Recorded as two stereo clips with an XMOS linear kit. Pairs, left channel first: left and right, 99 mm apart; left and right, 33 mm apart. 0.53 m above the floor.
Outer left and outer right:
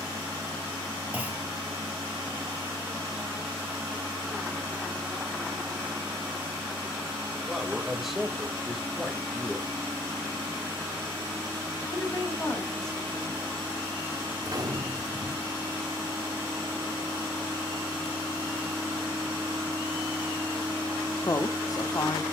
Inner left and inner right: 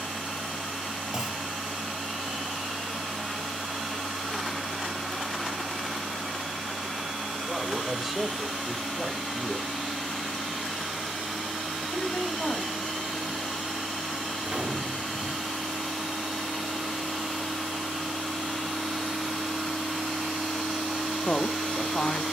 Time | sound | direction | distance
1.1 | a clunk | 15° right (ahead or behind) | 0.8 m
7.5 | a man speaking | centre (ahead or behind) | 1.8 m
11.8 | a woman speaking | 35° left (ahead or behind) | 3.5 m
14.4 | a gunshot | 40° right (ahead or behind) | 0.9 m
21.2 | a woman speaking | 35° left (ahead or behind) | 1.0 m